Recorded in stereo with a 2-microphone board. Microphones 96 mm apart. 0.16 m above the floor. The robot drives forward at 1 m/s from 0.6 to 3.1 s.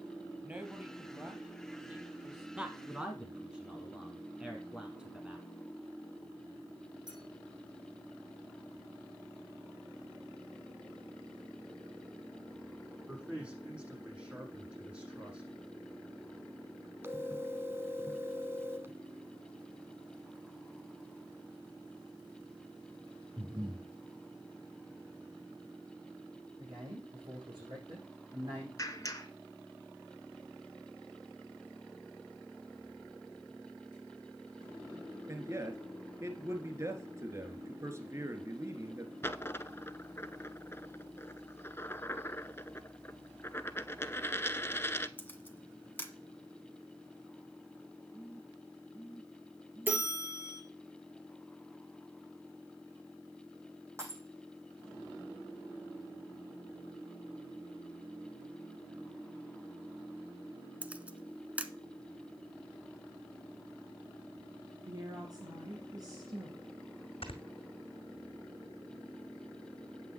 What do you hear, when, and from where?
0.4 s a woman speaking: 20° right (ahead or behind), 3 m; by 2.5 s 10° right (ahead or behind), 4.5 m
2.6 s a man speaking: 10° right (ahead or behind), 1.3 m
7.1 s a clink: 50° right (ahead or behind), 6.5 m
13.1 s a man speaking: 15° right (ahead or behind), 7 m
17.0 s a phone ringing: 25° right (ahead or behind), 0.9 m
23.4 s breathing: 50° right (ahead or behind), 4 m
26.6 s a man speaking: 50° right (ahead or behind), 6 m
28.8 s a clap: 35° left (ahead or behind), 1.9 m
35.3 s a man speaking: 30° right (ahead or behind), 1.9 m
39.2 s a dropped coin: 25° left (ahead or behind), 0.6 m
45.2 s a camera shutter: 20° left (ahead or behind), 1.5 m
48.1 s a phone buzzing: 40° right (ahead or behind), 6.5 m
49.9 s a bell: 20° right (ahead or behind), 1.8 m
54.0 s breaking glass: 30° right (ahead or behind), 5.5 m
60.8 s a camera shutter: 15° right (ahead or behind), 0.8 m
64.8 s a woman speaking: 45° right (ahead or behind), 2 m
67.2 s snoring: 80° left, 2 m